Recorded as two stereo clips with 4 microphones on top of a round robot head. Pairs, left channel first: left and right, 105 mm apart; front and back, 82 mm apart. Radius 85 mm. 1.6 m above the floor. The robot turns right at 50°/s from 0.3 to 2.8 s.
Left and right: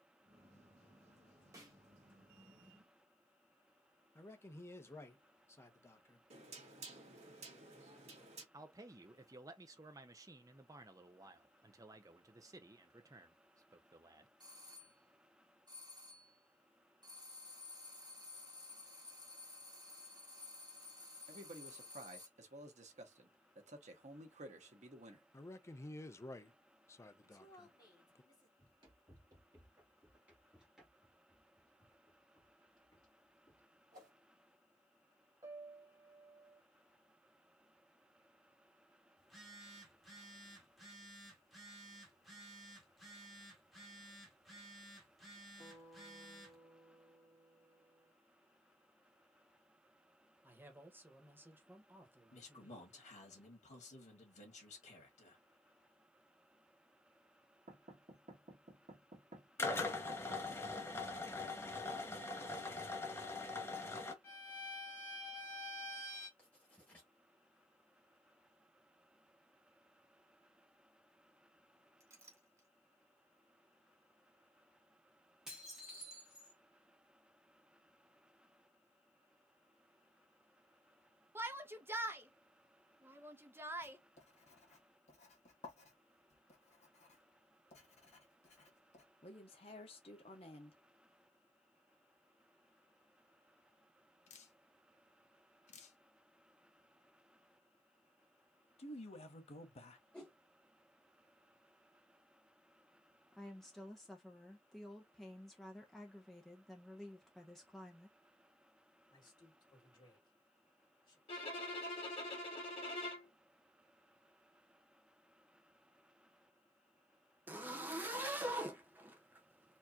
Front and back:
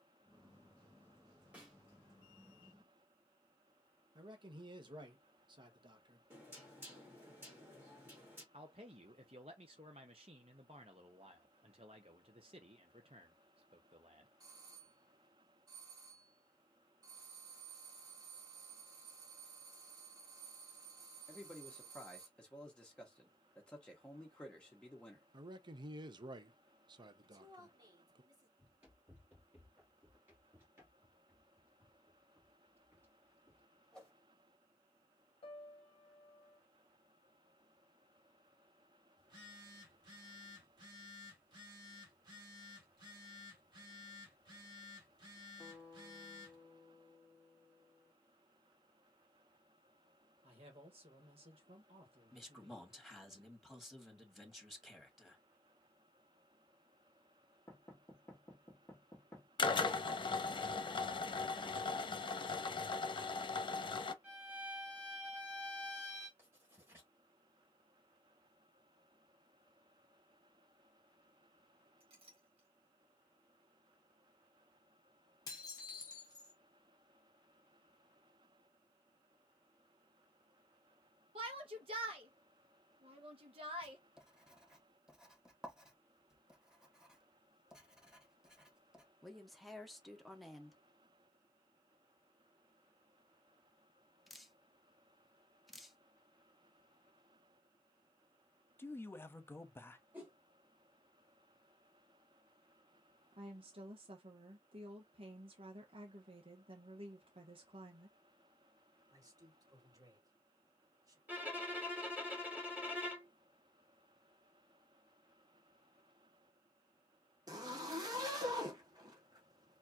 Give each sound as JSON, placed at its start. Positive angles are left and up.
{"t": 1.5, "sound": "a snare drum", "azimuth_deg": -110, "distance_m": 0.9}
{"t": 4.2, "sound": "a man speaking", "azimuth_deg": 155, "distance_m": 1.0}
{"t": 6.3, "sound": "knocking", "azimuth_deg": -105, "distance_m": 1.8}
{"t": 8.5, "sound": "a man speaking", "azimuth_deg": -145, "distance_m": 0.5}
{"t": 14.4, "sound": "a doorbell", "azimuth_deg": -140, "distance_m": 1.6}
{"t": 21.3, "sound": "a man speaking", "azimuth_deg": -80, "distance_m": 1.1}
{"t": 25.3, "sound": "a man speaking", "azimuth_deg": 150, "distance_m": 0.5}
{"t": 27.2, "sound": "a woman speaking", "azimuth_deg": 140, "distance_m": 2.5}
{"t": 28.6, "sound": "running footsteps", "azimuth_deg": -100, "distance_m": 1.9}
{"t": 33.9, "sound": "a whoosh", "azimuth_deg": -85, "distance_m": 1.9}
{"t": 35.4, "sound": "a piano", "azimuth_deg": -25, "distance_m": 0.8}
{"t": 39.2, "sound": "a phone buzzing", "azimuth_deg": 175, "distance_m": 1.5}
{"t": 45.6, "sound": "a guitar", "azimuth_deg": -115, "distance_m": 0.9}
{"t": 50.4, "sound": "a man speaking", "azimuth_deg": -160, "distance_m": 1.3}
{"t": 52.3, "sound": "a man speaking", "azimuth_deg": 90, "distance_m": 1.7}
{"t": 57.7, "sound": "knocking", "azimuth_deg": -70, "distance_m": 1.3}
{"t": 59.6, "sound": "a drill", "azimuth_deg": 20, "distance_m": 0.7}
{"t": 64.2, "sound": "a violin", "azimuth_deg": 130, "distance_m": 1.5}
{"t": 66.4, "sound": "writing", "azimuth_deg": 150, "distance_m": 1.5}
{"t": 72.0, "sound": "a clink", "azimuth_deg": -150, "distance_m": 1.4}
{"t": 75.5, "sound": "dishes clattering", "azimuth_deg": -5, "distance_m": 0.7}
{"t": 81.3, "sound": "a shout", "azimuth_deg": -160, "distance_m": 0.7}
{"t": 83.8, "sound": "writing", "azimuth_deg": 100, "distance_m": 1.6}
{"t": 89.2, "sound": "a woman speaking", "azimuth_deg": 90, "distance_m": 0.7}
{"t": 94.3, "sound": "dripping", "azimuth_deg": 90, "distance_m": 1.0}
{"t": 98.8, "sound": "a man speaking", "azimuth_deg": 65, "distance_m": 0.9}
{"t": 100.1, "sound": "a whoosh", "azimuth_deg": 150, "distance_m": 1.3}
{"t": 103.3, "sound": "a woman speaking", "azimuth_deg": 175, "distance_m": 0.7}
{"t": 109.1, "sound": "a man speaking", "azimuth_deg": 135, "distance_m": 2.0}
{"t": 111.3, "sound": "a violin", "azimuth_deg": 115, "distance_m": 2.0}
{"t": 117.5, "sound": "a zipper", "azimuth_deg": -150, "distance_m": 0.6}